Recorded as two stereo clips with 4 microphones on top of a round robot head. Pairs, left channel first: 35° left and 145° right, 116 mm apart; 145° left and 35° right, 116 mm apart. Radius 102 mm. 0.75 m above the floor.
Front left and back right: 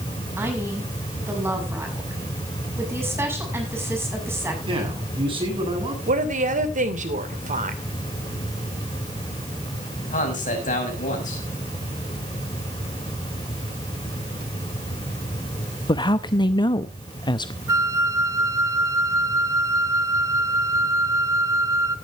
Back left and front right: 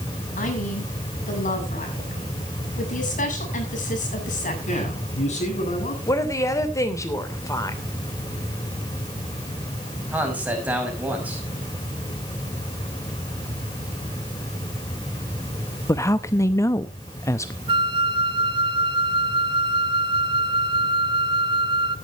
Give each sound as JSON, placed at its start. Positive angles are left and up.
{"t": 0.4, "sound": "a woman speaking", "azimuth_deg": 145, "distance_m": 7.0}
{"t": 4.7, "sound": "a man speaking", "azimuth_deg": 170, "distance_m": 9.5}
{"t": 6.1, "sound": "a woman speaking", "azimuth_deg": -150, "distance_m": 3.0}
{"t": 10.1, "sound": "a man speaking", "azimuth_deg": 40, "distance_m": 6.0}
{"t": 15.9, "sound": "a man speaking", "azimuth_deg": 80, "distance_m": 0.7}
{"t": 17.7, "sound": "a flute", "azimuth_deg": -80, "distance_m": 0.9}